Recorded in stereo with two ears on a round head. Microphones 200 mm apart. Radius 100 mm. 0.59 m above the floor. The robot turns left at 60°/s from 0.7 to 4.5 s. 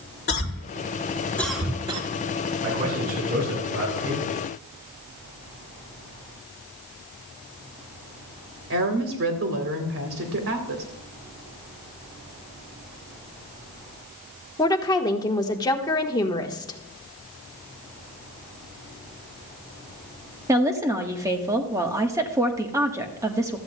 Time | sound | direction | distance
0.3 | a cough | 45° left (ahead or behind) | 2.5 m
2.6 | a man speaking | 20° right | 5.5 m
8.7 | a woman speaking | 60° right (ahead or behind) | 3 m
14.6 | a woman speaking | 15° left (ahead or behind) | 1.3 m
20.5 | a woman speaking | 15° right (ahead or behind) | 1.1 m